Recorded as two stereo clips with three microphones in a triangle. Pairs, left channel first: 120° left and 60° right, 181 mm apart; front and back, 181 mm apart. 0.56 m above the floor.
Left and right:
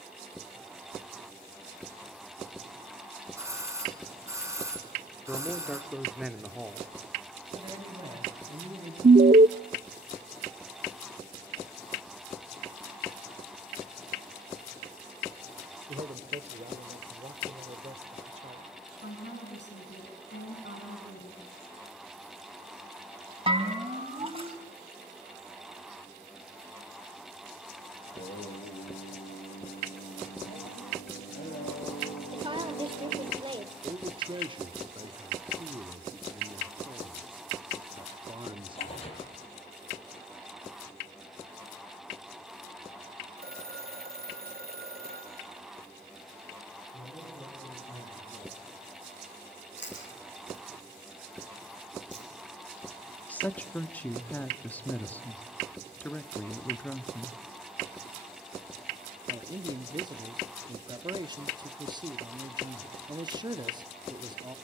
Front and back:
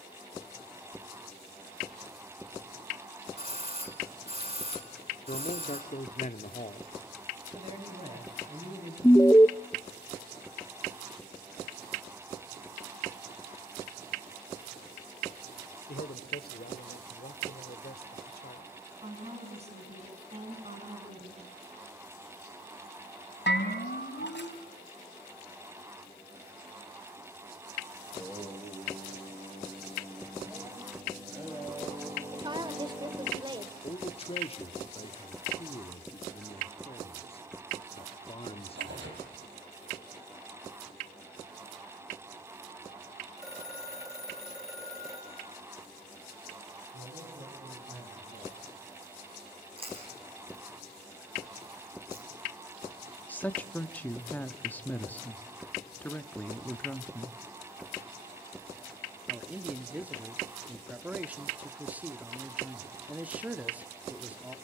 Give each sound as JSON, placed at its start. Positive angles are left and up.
{"t": 3.4, "sound": "a doorbell", "azimuth_deg": -130, "distance_m": 2.0}
{"t": 5.3, "sound": "a man speaking", "azimuth_deg": 25, "distance_m": 0.9}
{"t": 7.5, "sound": "a man speaking", "azimuth_deg": -120, "distance_m": 8.0}
{"t": 9.0, "sound": "an alarm", "azimuth_deg": -70, "distance_m": 0.5}
{"t": 15.9, "sound": "a man speaking", "azimuth_deg": -15, "distance_m": 1.3}
{"t": 19.0, "sound": "a woman speaking", "azimuth_deg": 125, "distance_m": 6.0}
{"t": 23.5, "sound": "a bell", "azimuth_deg": -5, "distance_m": 5.0}
{"t": 28.0, "sound": "singing", "azimuth_deg": 100, "distance_m": 6.0}
{"t": 32.3, "sound": "a woman speaking", "azimuth_deg": -120, "distance_m": 2.0}
{"t": 33.8, "sound": "a man speaking", "azimuth_deg": -20, "distance_m": 1.0}
{"t": 38.8, "sound": "tearing paper", "azimuth_deg": 175, "distance_m": 6.5}
{"t": 43.4, "sound": "a phone ringing", "azimuth_deg": -90, "distance_m": 6.0}
{"t": 46.9, "sound": "a man speaking", "azimuth_deg": 180, "distance_m": 8.0}
{"t": 49.8, "sound": "chewing", "azimuth_deg": 120, "distance_m": 9.5}
{"t": 53.3, "sound": "a woman speaking", "azimuth_deg": 60, "distance_m": 0.7}
{"t": 59.3, "sound": "a man speaking", "azimuth_deg": -105, "distance_m": 0.8}